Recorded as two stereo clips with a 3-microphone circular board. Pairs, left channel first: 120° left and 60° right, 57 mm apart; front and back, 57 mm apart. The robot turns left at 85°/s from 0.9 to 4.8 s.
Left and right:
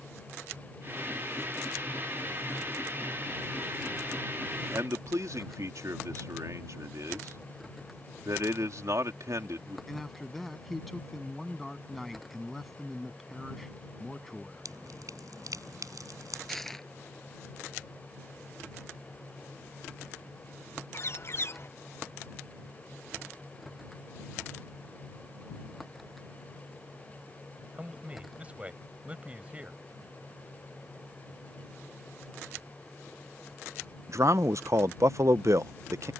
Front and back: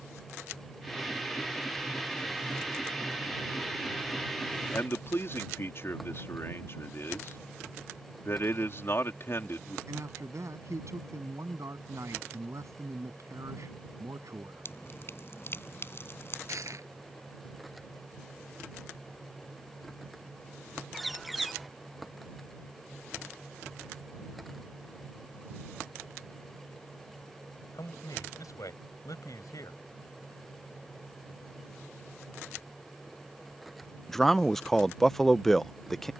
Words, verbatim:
And the pleasing feature of this arrangement is that it is not attended with... And after that, he took them one dark night and left them in the parish mortuary. Come with me, this way. Lippy is here. Drama was called Buffalo Bill. The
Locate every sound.
4.7 s a man speaking: 35° right; by 9.8 s 40° right
9.9 s a man speaking: 150° right
14.7 s dripping: 45° right
16.5 s crushing: 155° right
20.9 s a bird: 90° left
27.7 s a man speaking: 5° left
34.1 s a man speaking: 85° right